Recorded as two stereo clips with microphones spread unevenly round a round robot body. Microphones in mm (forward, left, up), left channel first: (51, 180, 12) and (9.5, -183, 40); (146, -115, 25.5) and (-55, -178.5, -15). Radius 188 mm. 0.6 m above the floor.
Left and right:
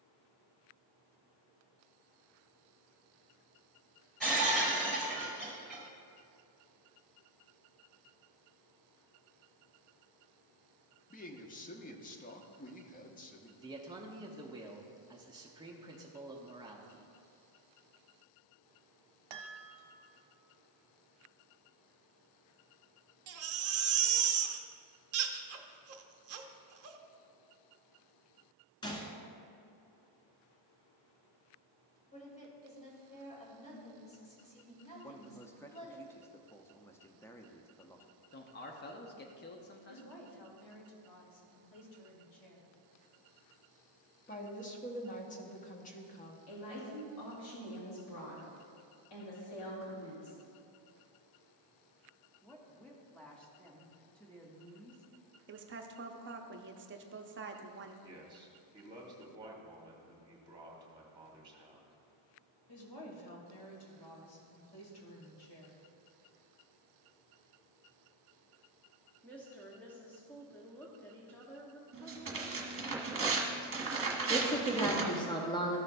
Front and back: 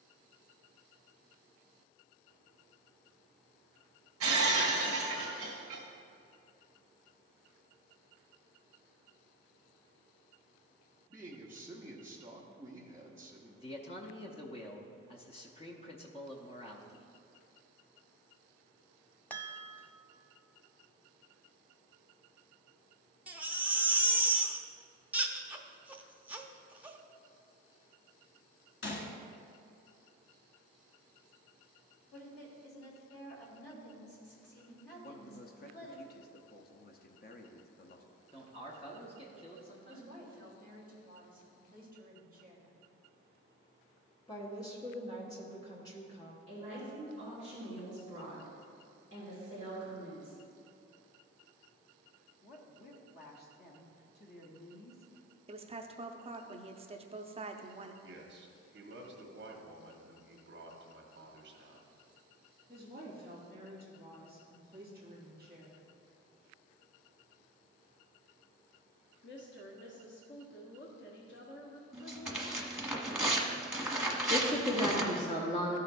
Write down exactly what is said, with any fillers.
Being of simian stock, we had simian... The autonomy of the will as the supreme principle of morality. What if it is an affair of nothings succeeding nothings? One of the most dreadful duties that falls almost invariably to the lot of... Don't our fellows get killed sometimes? His wife fell very to lies and placed her in a chair. By this will the knights of the country come. A licensed auctioneer was brought, and the sale commenced. What whiplashed them to their knees? It was past twelve o'clock when he had stitched both sides in one. Yes, he loves the white woman whom he brought to my father's house. His wife fell very to rise and placed her in a chair. Mister and Missus Fulton looked at each other with... Each of the actors held long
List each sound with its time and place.
4.2 s breaking glass: 170° left, 2.0 m
11.1 s a man speaking: 135° left, 0.7 m
13.6 s a man speaking: 25° right, 0.7 m
19.3 s a chime: 70° right, 0.8 m
23.3 s a baby crying: 105° right, 0.7 m
28.8 s a gunshot: 5° left, 1.1 m
32.1 s a woman speaking: 10° left, 3 m
35.0 s a man speaking: 15° left, 0.6 m
38.3 s a man speaking: 85° left, 0.7 m
39.9 s a woman speaking: 105° left, 2.0 m
44.3 s a woman speaking: 95° left, 1.0 m
46.5 s a woman speaking: 80° left, 3 m
52.4 s a woman speaking: 5° left, 1.3 m
55.5 s a woman speaking: 145° right, 0.7 m
58.0 s a man speaking: 175° right, 1.6 m
62.7 s a woman speaking: 110° left, 2.5 m
69.2 s a woman speaking: 5° left, 1.0 m
71.9 s tearing paper: 100° right, 1.4 m
74.3 s a woman speaking: 40° left, 0.8 m